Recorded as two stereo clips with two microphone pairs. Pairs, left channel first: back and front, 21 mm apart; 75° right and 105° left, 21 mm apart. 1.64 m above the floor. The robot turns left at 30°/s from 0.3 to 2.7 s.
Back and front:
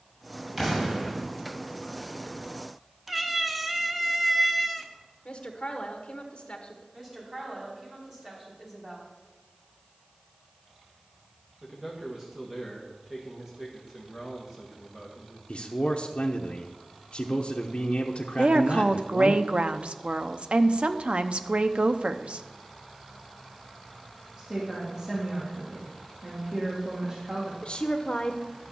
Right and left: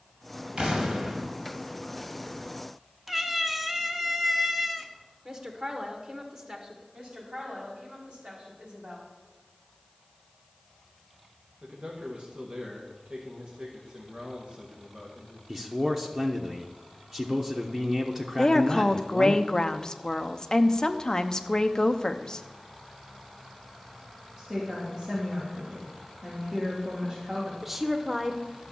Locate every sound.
0.6 s an explosion: 85° left, 2.5 m; by 1.2 s 65° left, 2.5 m
3.1 s a cat meowing: 45° left, 1.2 m
5.2 s a woman speaking: 150° left, 1.6 m
6.9 s a woman speaking: 65° left, 5 m
11.6 s a man speaking: 65° left, 2 m
15.5 s a man speaking: 165° left, 0.8 m
18.4 s a woman speaking: 15° right, 0.7 m
24.4 s a woman speaking: 45° left, 3 m
27.6 s a woman speaking: 175° right, 0.8 m